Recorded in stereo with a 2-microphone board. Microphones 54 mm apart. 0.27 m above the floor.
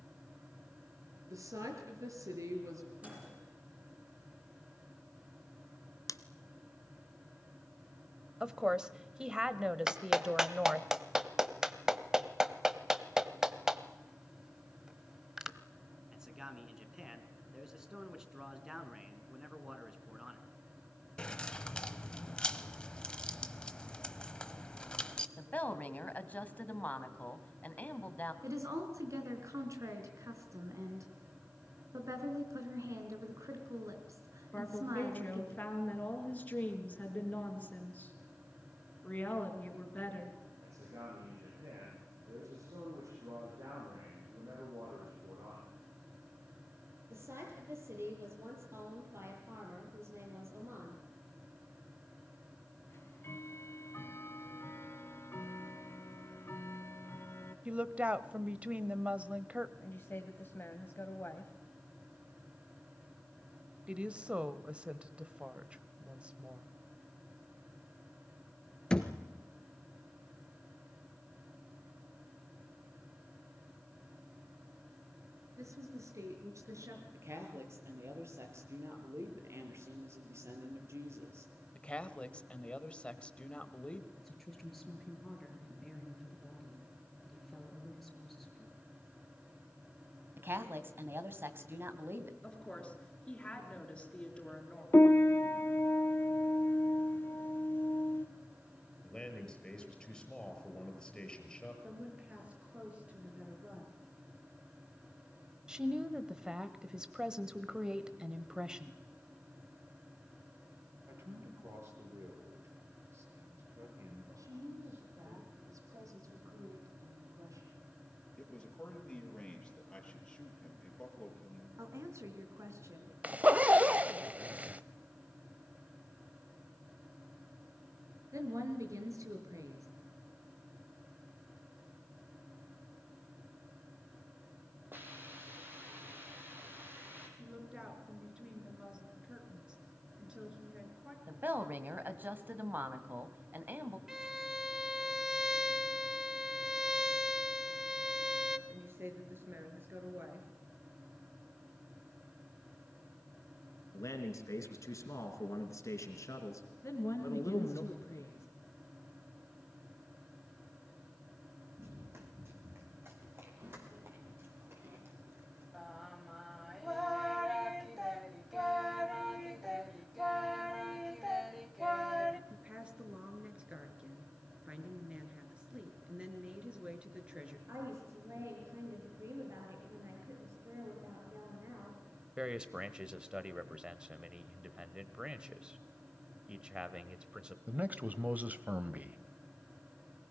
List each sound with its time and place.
1.3 s a woman speaking: 70° right (ahead or behind), 4.5 m
3.0 s a microwave: 25° right (ahead or behind), 8 m
6.1 s scissors: 85° left, 0.8 m
8.4 s a woman speaking: 15° right (ahead or behind), 1.0 m
9.9 s a clap: 10° right (ahead or behind), 1.1 m
16.1 s a man speaking: 10° right (ahead or behind), 2.5 m
21.2 s keys jangling: 15° left (ahead or behind), 1.0 m
25.4 s a woman speaking: 30° left (ahead or behind), 1.7 m
28.4 s a woman speaking: 70° right (ahead or behind), 4.5 m
34.5 s a woman speaking: 25° left (ahead or behind), 4 m
40.6 s a man speaking: 75° right (ahead or behind), 10 m
47.1 s a woman speaking: 50° right (ahead or behind), 6.5 m
52.9 s ticking: 45° left (ahead or behind), 1.4 m
57.6 s a woman speaking: 25° right (ahead or behind), 0.9 m
59.8 s a woman speaking: 35° left (ahead or behind), 1.7 m
63.9 s a woman speaking: 20° right (ahead or behind), 0.9 m
68.9 s a thud: 15° left (ahead or behind), 1.8 m
75.6 s a woman speaking: 65° right (ahead or behind), 5 m
77.1 s a woman speaking: 55° right (ahead or behind), 5 m
81.8 s a woman speaking: 20° left (ahead or behind), 1.3 m
84.2 s a woman speaking: 5° left (ahead or behind), 6 m
90.4 s a woman speaking: 45° right (ahead or behind), 2 m
92.4 s a woman speaking: 20° left (ahead or behind), 5 m
94.9 s a piano: 40° left (ahead or behind), 1.3 m
99.0 s a man speaking: 15° left (ahead or behind), 6 m
101.8 s a woman speaking: 25° right (ahead or behind), 6 m
105.7 s a woman speaking: 15° right (ahead or behind), 1.0 m
111.1 s a man speaking: 55° right (ahead or behind), 7 m
114.4 s a woman speaking: 80° right, 8.5 m
118.4 s a man speaking: 15° left (ahead or behind), 5 m
121.8 s a woman speaking: 60° right (ahead or behind), 3 m
123.2 s a zipper: 30° right (ahead or behind), 0.7 m
128.3 s a woman speaking: 75° right (ahead or behind), 4 m
134.9 s a hiss: 40° right (ahead or behind), 3.5 m
137.4 s a woman speaking: 15° right (ahead or behind), 5 m
141.3 s a woman speaking: 40° right (ahead or behind), 1.3 m
144.1 s a violin: 10° right (ahead or behind), 1.1 m
148.7 s a woman speaking: 40° right (ahead or behind), 4.5 m
153.9 s a man speaking: 70° left (ahead or behind), 3.5 m
156.8 s a woman speaking: 55° left (ahead or behind), 3 m
161.8 s running footsteps: 45° right (ahead or behind), 4 m; by 165.6 s 50° right (ahead or behind), 7.5 m
165.7 s singing: 5° right (ahead or behind), 1.0 m
172.5 s a woman speaking: 20° right (ahead or behind), 3.5 m
177.7 s a woman speaking: 55° right (ahead or behind), 6.5 m
182.4 s a man speaking: 20° right (ahead or behind), 0.9 m
187.7 s a man speaking: 30° right (ahead or behind), 1.0 m